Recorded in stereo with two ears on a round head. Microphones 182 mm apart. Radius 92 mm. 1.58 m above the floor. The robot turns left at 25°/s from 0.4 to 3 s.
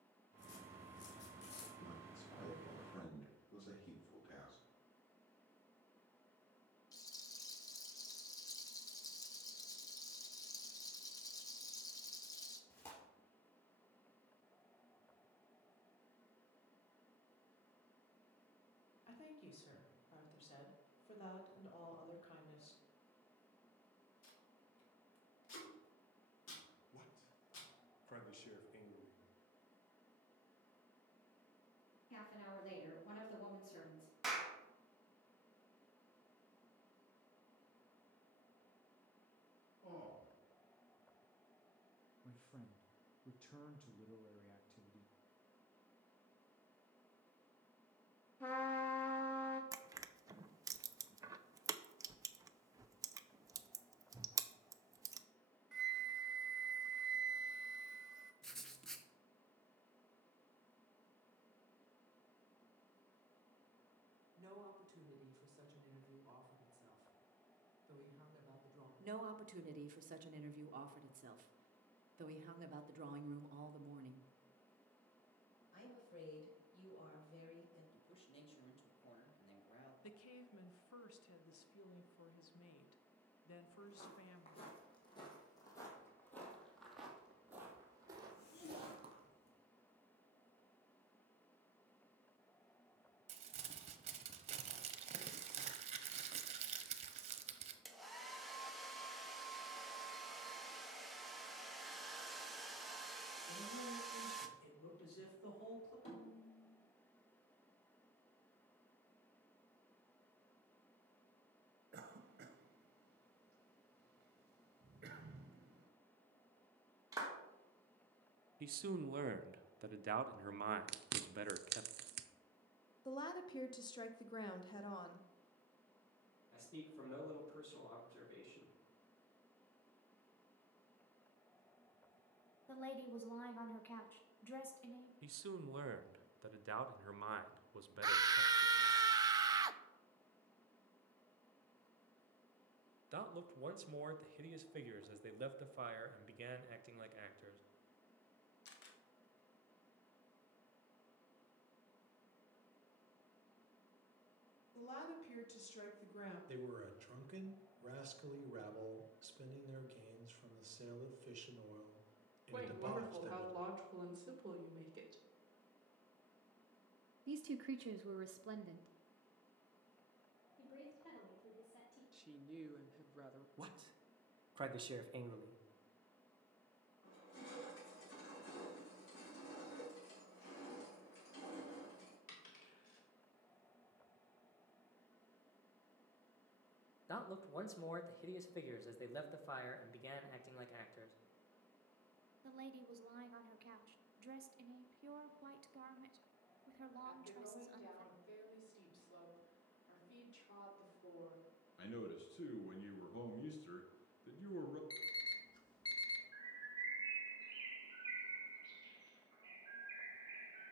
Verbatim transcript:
My spy upon a friend was a hateful task. I thank you, sir, Arthur said, for that and all other kindness. What? Cried the sheriff angrily. Half an hour later, one of the woman servants Oh. My friend returned to literary activity. No opportunity for such an interview offered itself. Though he hung about the drawing. No opportunity for such an interview offered itself, though he hung about the drawing room all the morning. I am afraid you are very... And you push nature into a corner and then growl. The caveman first had this feeling for his mate, then for his family. It looked as if the whole cl- He soon learned that a doubt in her mind was better kept. The lad appeared to strike the ground head on. I speak from no little personal observation. The lady was lying on her couch, dressed in a... He soon learned that a doubt in her mind was better kept. Dot looked once more at the hideous figures as they left the fire and began acting like actors. The lad appeared to strike the ground. They were a drunken, rascally rabble, spending their gains from the sale of fish and oil. Quite wonderful how would... logical and simple you make it. These two creatures were resplendent. He breathed heavily through his set teeth. She knew and had rather... What? Cried the sheriff angrily. Dot looked once more at the hideous figures as they left the fire and began acting like actors. The lady was lying on her couch, dressed in a pure white garment, with her long tresses unfettered. Down a fairly steep slope, her feet trod the floor. I noticed, too, when you were home Easter, that you were... Re-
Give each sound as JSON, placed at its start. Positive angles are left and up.
{"t": 0.4, "sound": "footsteps", "side_deg": 65, "distance_m": 4.0}
{"t": 1.8, "sound": "a man speaking", "azimuth_deg": 115, "distance_m": 5.5}
{"t": 6.9, "sound": "a rattle", "side_deg": 20, "distance_m": 1.0}
{"t": 12.7, "sound": "tearing paper", "side_deg": 15, "distance_m": 3.5}
{"t": 19.1, "sound": "a woman speaking", "side_deg": 30, "distance_m": 2.0}
{"t": 24.2, "sound": "tape being pulled", "side_deg": 80, "distance_m": 3.0}
{"t": 26.9, "sound": "a man speaking", "side_deg": 45, "distance_m": 1.4}
{"t": 32.1, "sound": "a woman speaking", "side_deg": 45, "distance_m": 2.5}
{"t": 34.2, "sound": "a clap", "side_deg": 0, "distance_m": 2.0}
{"t": 39.8, "sound": "a man speaking", "side_deg": 60, "distance_m": 4.5}
{"t": 42.2, "sound": "a man speaking", "side_deg": 5, "distance_m": 0.6}
{"t": 48.4, "sound": "a trumpet", "side_deg": 10, "distance_m": 0.9}
{"t": 49.7, "sound": "crushing", "side_deg": -20, "distance_m": 0.6}
{"t": 55.7, "sound": "a flute", "side_deg": -5, "distance_m": 0.8}
{"t": 58.4, "sound": "writing", "side_deg": 0, "distance_m": 1.1}
{"t": 64.3, "sound": "a woman speaking", "side_deg": -20, "distance_m": 3.0}
{"t": 69.0, "sound": "a woman speaking", "side_deg": -45, "distance_m": 1.0}
{"t": 75.7, "sound": "a woman speaking", "side_deg": 45, "distance_m": 5.5}
{"t": 77.9, "sound": "a man speaking", "side_deg": 30, "distance_m": 2.0}
{"t": 80.0, "sound": "a woman speaking", "side_deg": 80, "distance_m": 1.0}
{"t": 83.7, "sound": "footsteps", "side_deg": 40, "distance_m": 3.5}
{"t": 88.3, "sound": "a zipper", "side_deg": 60, "distance_m": 2.0}
{"t": 93.3, "sound": "crumpling", "side_deg": -30, "distance_m": 0.9}
{"t": 97.8, "sound": "a hair dryer", "side_deg": 0, "distance_m": 1.1}
{"t": 103.5, "sound": "a man speaking", "side_deg": 85, "distance_m": 5.0}
{"t": 106.0, "sound": "a snare drum", "side_deg": 35, "distance_m": 5.0}
{"t": 111.9, "sound": "a cough", "side_deg": -50, "distance_m": 0.8}
{"t": 117.1, "sound": "a clap", "side_deg": -20, "distance_m": 2.0}
{"t": 118.6, "sound": "a man speaking", "side_deg": -50, "distance_m": 0.6}
{"t": 120.9, "sound": "chewing", "side_deg": -50, "distance_m": 0.6}
{"t": 123.0, "sound": "a woman speaking", "side_deg": 20, "distance_m": 0.7}
{"t": 126.5, "sound": "a man speaking", "side_deg": 25, "distance_m": 6.0}
{"t": 132.7, "sound": "a woman speaking", "side_deg": 10, "distance_m": 1.7}
{"t": 135.2, "sound": "a man speaking", "side_deg": -70, "distance_m": 0.7}
{"t": 138.0, "sound": "a scream", "side_deg": -20, "distance_m": 0.5}
{"t": 143.1, "sound": "a man speaking", "side_deg": -40, "distance_m": 0.8}
{"t": 148.7, "sound": "a camera shutter", "side_deg": 55, "distance_m": 1.3}
{"t": 154.8, "sound": "a woman speaking", "side_deg": 35, "distance_m": 2.0}
{"t": 156.5, "sound": "a man speaking", "side_deg": -40, "distance_m": 1.6}
{"t": 162.5, "sound": "a woman speaking", "side_deg": -25, "distance_m": 3.0}
{"t": 167.3, "sound": "a woman speaking", "side_deg": -65, "distance_m": 0.6}
{"t": 170.6, "sound": "a woman speaking", "side_deg": 35, "distance_m": 1.9}
{"t": 172.1, "sound": "a woman speaking", "side_deg": -5, "distance_m": 0.7}
{"t": 173.6, "sound": "a man speaking", "side_deg": -25, "distance_m": 1.1}
{"t": 177.0, "sound": "crushing", "side_deg": 60, "distance_m": 5.5}
{"t": 182.3, "sound": "a dropped coin", "side_deg": 40, "distance_m": 3.0}
{"t": 187.1, "sound": "a man speaking", "side_deg": 15, "distance_m": 1.1}
{"t": 192.4, "sound": "a woman speaking", "side_deg": -55, "distance_m": 0.9}
{"t": 197.1, "sound": "a woman speaking", "side_deg": 65, "distance_m": 5.0}
{"t": 201.8, "sound": "a man speaking", "side_deg": 65, "distance_m": 1.1}
{"t": 204.9, "sound": "an alarm clock", "side_deg": 25, "distance_m": 1.0}
{"t": 206.3, "sound": "a bird", "side_deg": -20, "distance_m": 2.5}